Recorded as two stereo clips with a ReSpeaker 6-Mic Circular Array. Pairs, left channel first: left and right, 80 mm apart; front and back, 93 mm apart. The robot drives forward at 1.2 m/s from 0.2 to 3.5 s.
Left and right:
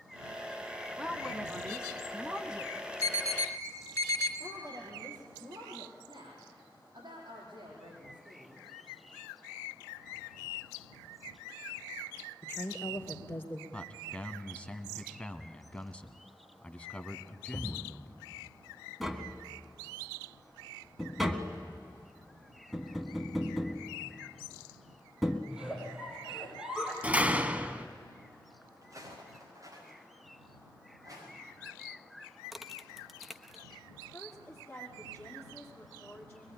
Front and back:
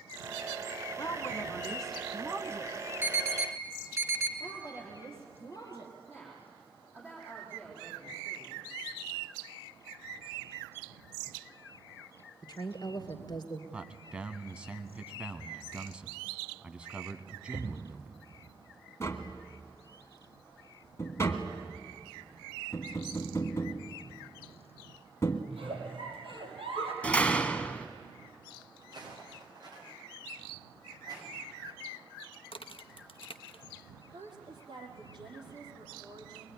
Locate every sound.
1.0 s a woman speaking: 10° right, 1.7 m; by 2.8 s 165° right, 1.6 m
3.0 s an alarm: 125° left, 3 m; by 4.3 s 135° left, 3.5 m
4.4 s a woman speaking: 115° right, 4.5 m
6.1 s a woman speaking: 105° right, 8.5 m
12.4 s a woman speaking: 40° left, 2 m
13.7 s a man speaking: 130° left, 1.0 m
17.5 s a thud: 160° left, 6.5 m
19.0 s tapping: 5° right, 1.7 m
25.5 s a giggle: 170° right, 5 m
27.0 s a door slam: 50° right, 1.0 m
28.8 s footsteps: 140° right, 7.5 m; by 31.3 s 135° right, 11 m
32.5 s a crack: straight ahead, 1.0 m
34.1 s a woman speaking: 155° left, 5.5 m